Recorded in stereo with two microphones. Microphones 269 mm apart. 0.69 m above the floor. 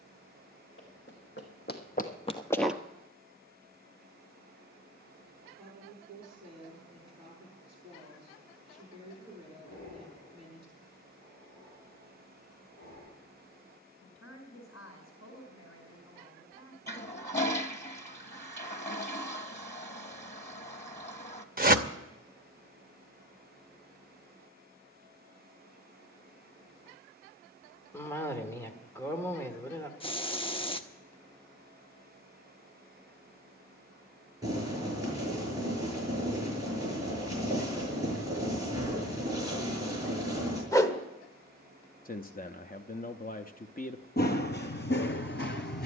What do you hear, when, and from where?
0.8 s running footsteps: 45° left (ahead or behind), 2.5 m; by 2.8 s 10° right (ahead or behind), 0.8 m
5.5 s a woman speaking: 15° right (ahead or behind), 9.5 m
9.7 s breathing: 30° left (ahead or behind), 9.5 m
14.0 s a woman speaking: 70° left (ahead or behind), 2.5 m
16.9 s a toilet flushing: 40° left (ahead or behind), 1.2 m
21.6 s a whoosh: 35° right (ahead or behind), 0.8 m
27.9 s a cough: 10° left (ahead or behind), 1.6 m
30.0 s a hiss: 20° left (ahead or behind), 0.8 m
34.4 s boiling: 15° right (ahead or behind), 6.5 m
40.7 s a whoosh: 10° left (ahead or behind), 1.2 m
42.0 s a man speaking: 35° left (ahead or behind), 0.5 m
44.2 s running footsteps: 35° left (ahead or behind), 1.2 m; by 45.9 s 40° left (ahead or behind), 0.8 m